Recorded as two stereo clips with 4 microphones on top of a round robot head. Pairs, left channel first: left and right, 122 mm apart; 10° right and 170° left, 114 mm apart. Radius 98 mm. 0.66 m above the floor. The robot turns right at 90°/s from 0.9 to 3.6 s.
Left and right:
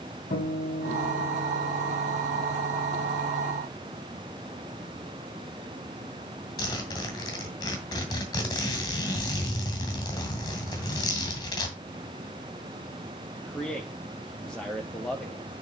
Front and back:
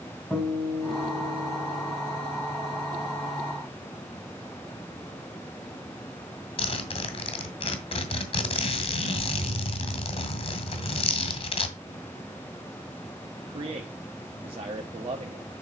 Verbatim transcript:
Create. Desire it beloved.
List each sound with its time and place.
0.3 s a guitar: 80° left, 4 m; by 1.9 s 175° left, 4 m
6.6 s a zipper: 25° left, 1.9 m
13.4 s a man speaking: 175° left, 1.6 m